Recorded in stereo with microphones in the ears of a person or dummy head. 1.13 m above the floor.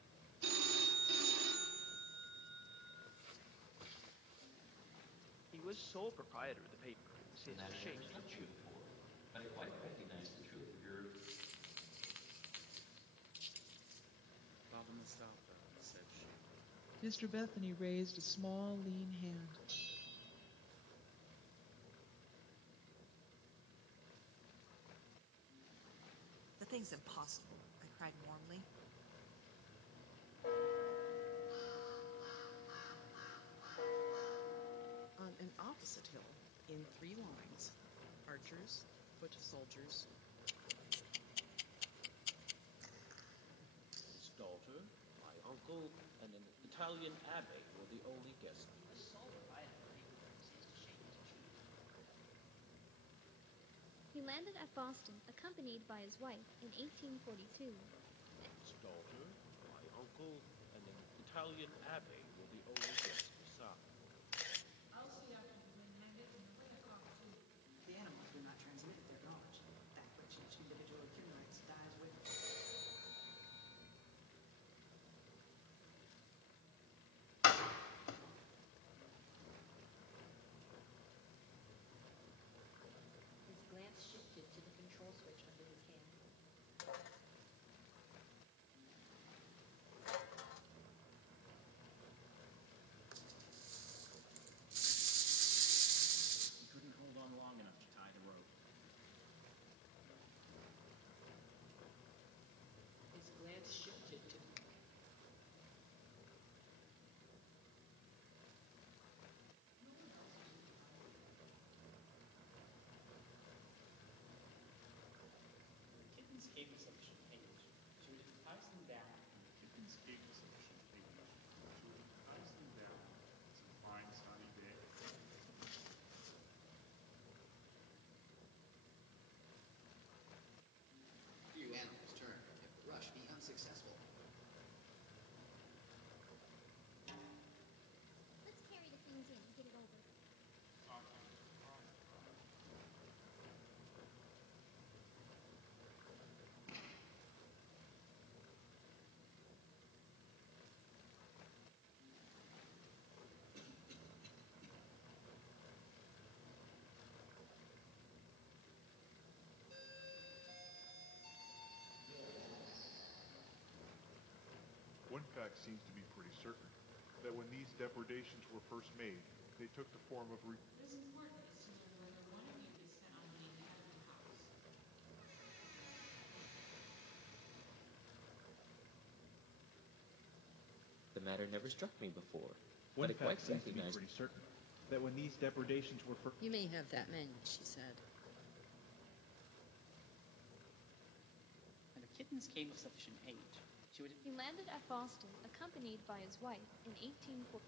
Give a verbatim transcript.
He was sole proprietor of the paper. It's his shame. I quite recognize the truth of your... Baba Mustafa, said she. Mister Bethany raised a small, lean hand. The thing's impossible, I cried warmly. On an opposite hill, in three lines, archers, foot soldiers. His daughter, my uncle, and an Italian abbé were the only guests. He was sole proprietor of papers. He was ashamed to choose. He landed at Boston, accompanied by his wife, in eighteen forty-two. His daughter, my uncle, and an Italian abbé were the only guests beside. I'll see after the wind magnet and bring a cockatoo. The animals do not transmit their knowledge. That which each individual accumulates dies with it. His glance shifted to the control switch under his hand. He couldn't hold on long enough to tie the rope. His glance shifted to... No one else was in the island. The kittens gave us a change. Should we entice them down? And the kittens gave us a change. Should we entice them down? It's a fine sunny day. Few animals turn if the rush be unsuccessful. Let's carry the things in and get it over. Sergeant, surprise, surprise. One fact seems to be pretty certain, that when these depredations were first made, they took the form of... Re What's important is to learn whether one of you is found being head of the house. The matter never struck me before. One but fact seems to be pretty certain, that when these depredations were first... You may have that manual, she said. And the kittens came of sufficient age. He landed at Boston, accompanied by his wife, in eighteen forty.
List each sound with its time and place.
0.4 s a phone ringing: 70° right (ahead or behind), 2.0 m
3.1 s scissors: 40° right (ahead or behind), 3 m
5.5 s a man speaking: centre (ahead or behind), 0.6 m
7.5 s a man speaking: centre (ahead or behind), 9 m
11.1 s keys jangling: 10° right (ahead or behind), 1.2 m
14.7 s a man speaking: 55° right (ahead or behind), 0.8 m
17.0 s a woman speaking: 5° left (ahead or behind), 0.9 m
19.7 s a bell: 60° right (ahead or behind), 8 m
26.6 s a woman speaking: 80° right, 0.6 m
30.4 s a bell: 55° left (ahead or behind), 2.5 m
35.2 s a woman speaking: 55° left (ahead or behind), 0.7 m
40.5 s ticking: 55° left (ahead or behind), 0.7 m
42.8 s crushing: 75° right (ahead or behind), 4.5 m
44.1 s a man speaking: 35° right (ahead or behind), 1.3 m
48.8 s a man speaking: centre (ahead or behind), 6.5 m
54.1 s a woman speaking: 10° right (ahead or behind), 0.5 m
58.6 s a man speaking: 40° left (ahead or behind), 0.9 m
62.8 s a camera shutter: 10° left (ahead or behind), 0.6 m
64.9 s a woman speaking: 75° right (ahead or behind), 7 m
67.9 s a man speaking: 80° right, 3.5 m
72.2 s a phone ringing: 50° right (ahead or behind), 6.5 m
77.4 s a door slam: 80° left, 2 m
83.5 s a woman speaking: 5° right (ahead or behind), 2 m
86.8 s dishes clattering: 75° left (ahead or behind), 0.7 m
93.1 s a rattle: 65° right (ahead or behind), 1.3 m
96.6 s a man speaking: 70° right (ahead or behind), 2 m
103.1 s a woman speaking: 10° right (ahead or behind), 3.5 m
104.6 s a finger snap: 70° left (ahead or behind), 1.0 m
109.8 s a woman speaking: 70° right (ahead or behind), 8 m
115.9 s a man speaking: 35° right (ahead or behind), 4 m
119.3 s a man speaking: 70° right (ahead or behind), 3.5 m
124.8 s scissors: 80° left, 1.4 m
131.5 s a man speaking: 50° right (ahead or behind), 3.5 m
137.1 s a snare drum: 45° right (ahead or behind), 3.5 m
138.4 s a woman speaking: 70° left (ahead or behind), 1.2 m
140.8 s a man speaking: 5° right (ahead or behind), 8 m
146.7 s writing: 15° right (ahead or behind), 9.5 m
153.5 s a cough: 55° right (ahead or behind), 4 m
159.7 s a doorbell: 55° right (ahead or behind), 8 m
165.1 s a man speaking: 5° right (ahead or behind), 1.1 m
170.7 s a woman speaking: 80° right, 7.5 m
175.2 s a squeak: 55° right (ahead or behind), 7.5 m
181.2 s a man speaking: 25° right (ahead or behind), 0.9 m
183.0 s a man speaking: 65° left (ahead or behind), 0.8 m
186.4 s a woman speaking: 40° left (ahead or behind), 0.6 m
191.9 s a man speaking: centre (ahead or behind), 1.6 m
194.2 s a woman speaking: centre (ahead or behind), 1.0 m